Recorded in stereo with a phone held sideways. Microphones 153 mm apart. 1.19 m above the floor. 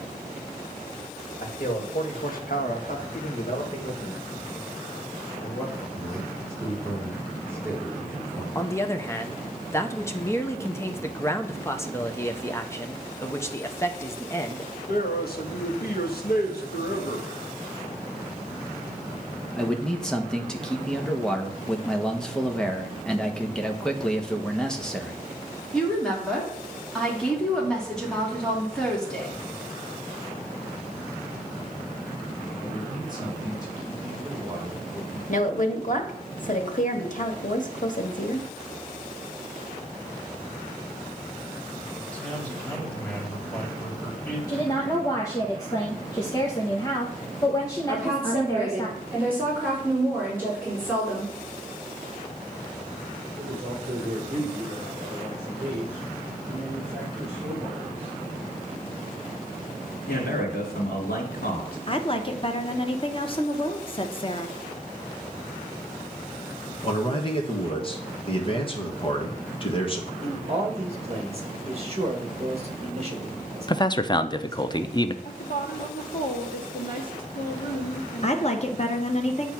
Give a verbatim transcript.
I feel a forty horsepower hot feeding developing within it. On the other hand, that which merely contains the ground of possibility of the action, of which the effect is the end. Pharaohs and we would be your slaves forever. I would need something to keep me underwater with my lungs full of air, and I could get out quickly if it were necessary. You remember? I gave you a message about it on Thursday. I would need something to keep me underwater. No, it wouldn't, Gluck, said a clear, metallic voice close at his ear. She did not know why she had exclaimed. She scarcely knew how, but when she met Our paths separated, and I saw Kraft no more and Judkins seldom. It was also their duty to engage in manufacture snowballs. In America, from a light cause. I'd like it better than anything else in the world, said Sarah. On arriving at the woods, the advance of the party, to their surprise. In all these places, is sure that there is the initial. Professor found difficulty even. At the bottom of the hole is the nicest little room. I'd like it better than anything.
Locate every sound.
1.4 s a man speaking: 80° left, 2 m; by 5.8 s 10° left (ahead or behind), 2.5 m
5.9 s a man speaking: 15° right (ahead or behind), 4 m
8.6 s a man speaking: 20° left (ahead or behind), 0.8 m
14.9 s a man speaking: 85° left, 1.5 m
19.6 s a man speaking: 5° left (ahead or behind), 1.2 m
25.7 s a woman speaking: 5° left (ahead or behind), 2.5 m
32.6 s a man speaking: 25° right (ahead or behind), 5 m
35.3 s a woman speaking: 60° left (ahead or behind), 1.5 m
42.1 s a man speaking: 10° left (ahead or behind), 3 m
44.5 s a woman speaking: 25° left (ahead or behind), 1.2 m
47.9 s a woman speaking: 15° right (ahead or behind), 3.5 m
53.4 s a man speaking: 55° right (ahead or behind), 4 m
60.1 s a man speaking: 90° left, 2 m
61.9 s a woman speaking: 35° left (ahead or behind), 0.8 m
66.8 s a man speaking: 35° left (ahead or behind), 1.5 m
70.2 s a man speaking: 45° right (ahead or behind), 1.8 m
73.7 s a man speaking: 30° left (ahead or behind), 0.6 m
75.2 s a woman speaking: 70° left (ahead or behind), 2 m
78.2 s a woman speaking: 45° left (ahead or behind), 0.8 m